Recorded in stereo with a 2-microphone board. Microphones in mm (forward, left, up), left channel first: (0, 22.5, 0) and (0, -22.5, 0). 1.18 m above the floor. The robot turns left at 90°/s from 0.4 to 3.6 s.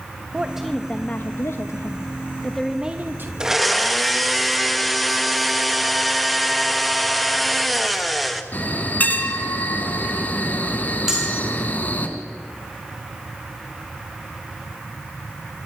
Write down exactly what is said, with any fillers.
Fourteen of them mattered little to him, but the remaining two...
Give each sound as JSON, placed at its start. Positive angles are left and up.
{"t": 0.3, "sound": "a woman speaking", "azimuth_deg": -155, "distance_m": 1.0}
{"t": 3.4, "sound": "a blender", "side_deg": -15, "distance_m": 1.5}
{"t": 8.5, "sound": "a bell", "side_deg": 40, "distance_m": 2.5}
{"t": 11.1, "sound": "cutlery clinking", "side_deg": -15, "distance_m": 8.5}